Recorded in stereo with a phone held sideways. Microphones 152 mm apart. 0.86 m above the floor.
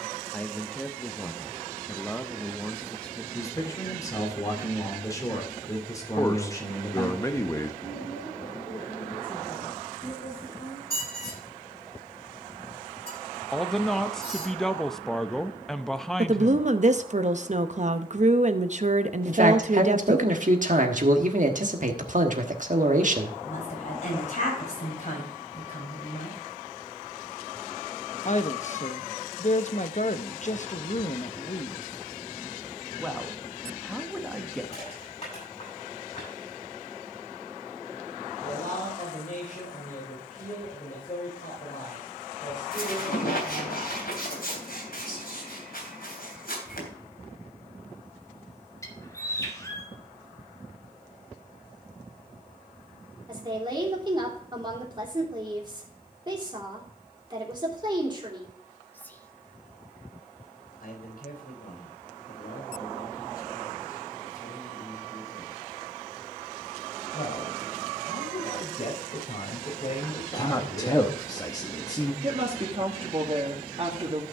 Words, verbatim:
I invented Rizwan. I love and he wants to express. He's picturing himself walking along the shore with the stormy ocean in the back. There are many ways. All the knots to be double, Spargo, and behind But the him. bloom of this fertile snow cloud grew and matured and in fell fact, to a having spoken a few times, you will even anticipate the plunge with acceleration. An attack of some kind will come in my Idle, sir. There's my garden, just a ruin of weeds. Well, how would I get it? The law of the nation and the repeal of the Missouri Copyright. As they lay looking up among the pleasant leaves, they saw that it was a plane tree. See? I have been carefully drawn. Well, how did I get the time to play in the I cannot tell precisely. It seems it must be comfortable there after the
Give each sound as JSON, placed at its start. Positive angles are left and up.
{"t": 0.3, "sound": "a man speaking", "side_deg": 10, "distance_m": 0.8}
{"t": 3.3, "sound": "a man speaking", "side_deg": 20, "distance_m": 3.0}
{"t": 6.2, "sound": "a man speaking", "side_deg": 20, "distance_m": 1.1}
{"t": 7.8, "sound": "a woman speaking", "side_deg": 60, "distance_m": 4.0}
{"t": 10.9, "sound": "a squeak", "side_deg": 85, "distance_m": 2.0}
{"t": 13.5, "sound": "a man speaking", "side_deg": 5, "distance_m": 0.7}
{"t": 16.2, "sound": "a woman speaking", "side_deg": -50, "distance_m": 0.8}
{"t": 19.2, "sound": "a man speaking", "side_deg": -55, "distance_m": 1.4}
{"t": 23.4, "sound": "a woman speaking", "side_deg": 50, "distance_m": 6.0}
{"t": 28.2, "sound": "a woman speaking", "side_deg": 50, "distance_m": 0.8}
{"t": 33.0, "sound": "a man speaking", "side_deg": 0, "distance_m": 1.1}
{"t": 34.7, "sound": "crushing", "side_deg": 45, "distance_m": 7.0}
{"t": 38.4, "sound": "a man speaking", "side_deg": 50, "distance_m": 4.0}
{"t": 42.7, "sound": "a squeak", "side_deg": 75, "distance_m": 3.0}
{"t": 48.8, "sound": "a bird", "side_deg": 20, "distance_m": 1.5}
{"t": 53.3, "sound": "a woman speaking", "side_deg": -30, "distance_m": 3.0}
{"t": 58.9, "sound": "whispering", "side_deg": 15, "distance_m": 1.1}
{"t": 60.8, "sound": "a man speaking", "side_deg": 70, "distance_m": 3.5}
{"t": 67.1, "sound": "a man speaking", "side_deg": 50, "distance_m": 4.0}
{"t": 70.0, "sound": "a man speaking", "side_deg": 20, "distance_m": 0.8}
{"t": 72.2, "sound": "a woman speaking", "side_deg": -40, "distance_m": 1.7}